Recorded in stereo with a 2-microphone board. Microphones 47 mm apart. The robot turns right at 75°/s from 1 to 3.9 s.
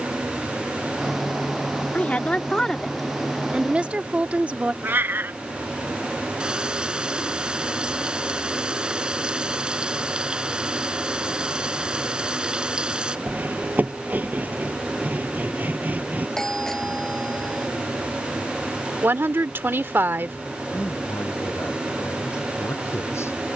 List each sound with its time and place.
1.9 s a woman speaking: 100° left; by 4.7 s 115° right
4.8 s a cat meowing: 45° right (ahead or behind)
6.4 s frying: 20° right (ahead or behind)
13.3 s cutlery clinking: 35° right (ahead or behind)
16.4 s a doorbell: 10° left (ahead or behind)
19.0 s a woman speaking: 50° right (ahead or behind)
20.7 s a man speaking: 65° left (ahead or behind)